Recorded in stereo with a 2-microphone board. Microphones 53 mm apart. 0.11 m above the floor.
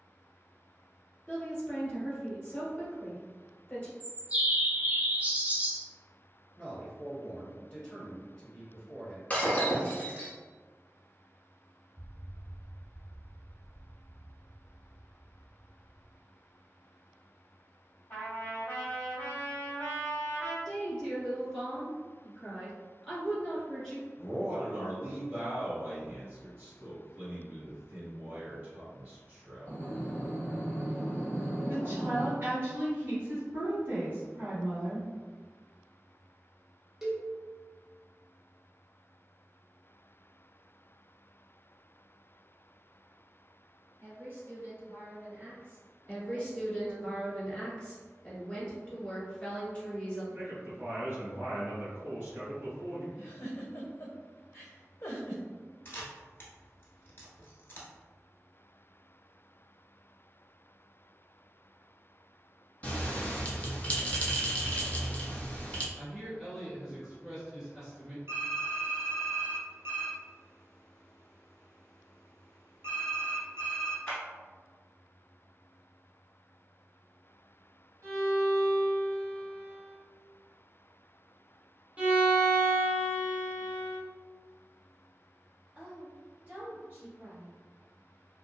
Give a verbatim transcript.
Sylvia sprang to her feet so quickly that she Molly, forewarned, determined to be before him. "Stay, dear little fawn," he cried. "I would not hurt you." "Right on our lee bow," I answered, still clinging to the thin wire topmast shroud. "The child actually keeps his birthdays," cried Mother. Every student borrowed an axe. Every student borrowed an axe and went to work felling trees. Break up the fires and buy another coal scuttle before you... I hear Elliot has expressed his estimate. "Oh, don't," she cried.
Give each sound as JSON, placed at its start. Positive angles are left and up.
{"t": 1.3, "sound": "a woman speaking", "side_deg": 20, "distance_m": 1.1}
{"t": 4.0, "sound": "a bird", "side_deg": -30, "distance_m": 0.7}
{"t": 6.6, "sound": "a man speaking", "side_deg": 15, "distance_m": 2.0}
{"t": 9.3, "sound": "breaking glass", "side_deg": 25, "distance_m": 0.9}
{"t": 12.0, "sound": "an explosion", "side_deg": -20, "distance_m": 1.6}
{"t": 18.1, "sound": "a trumpet", "side_deg": 30, "distance_m": 1.2}
{"t": 20.6, "sound": "a woman speaking", "side_deg": 5, "distance_m": 1.5}
{"t": 24.2, "sound": "a man speaking", "side_deg": -35, "distance_m": 1.8}
{"t": 29.7, "sound": "breathing", "side_deg": 35, "distance_m": 1.0}
{"t": 31.7, "sound": "a woman speaking", "side_deg": -40, "distance_m": 1.8}
{"t": 37.0, "sound": "a cowbell", "side_deg": -10, "distance_m": 0.7}
{"t": 44.0, "sound": "a woman speaking", "side_deg": -45, "distance_m": 1.4}
{"t": 46.1, "sound": "a woman speaking", "side_deg": 20, "distance_m": 1.1}
{"t": 50.3, "sound": "a man speaking", "side_deg": -30, "distance_m": 1.5}
{"t": 53.1, "sound": "a giggle", "side_deg": 45, "distance_m": 1.2}
{"t": 55.9, "sound": "a camera shutter", "side_deg": 40, "distance_m": 0.8}
{"t": 62.8, "sound": "a bell", "side_deg": 25, "distance_m": 0.7}
{"t": 66.0, "sound": "a man speaking", "side_deg": -15, "distance_m": 1.7}
{"t": 68.3, "sound": "typing on a keyboard", "side_deg": -55, "distance_m": 0.9}
{"t": 74.1, "sound": "a clap", "side_deg": 20, "distance_m": 1.5}
{"t": 78.0, "sound": "a violin", "side_deg": -75, "distance_m": 1.0}
{"t": 82.0, "sound": "a violin", "side_deg": -25, "distance_m": 1.0}
{"t": 85.8, "sound": "a woman speaking", "side_deg": -25, "distance_m": 1.5}